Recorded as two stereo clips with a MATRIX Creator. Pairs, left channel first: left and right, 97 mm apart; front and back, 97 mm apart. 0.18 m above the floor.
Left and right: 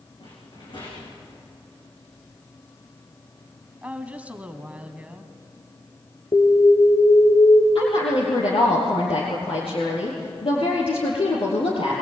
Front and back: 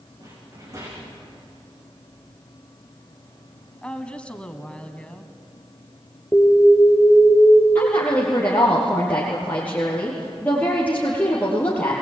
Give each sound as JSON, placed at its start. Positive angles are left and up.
{"t": 0.2, "sound": "a rattle", "azimuth_deg": 125, "distance_m": 7.5}
{"t": 3.8, "sound": "a woman speaking", "azimuth_deg": -50, "distance_m": 1.4}
{"t": 6.3, "sound": "an alarm", "azimuth_deg": 70, "distance_m": 4.5}
{"t": 7.8, "sound": "a woman speaking", "azimuth_deg": 75, "distance_m": 4.0}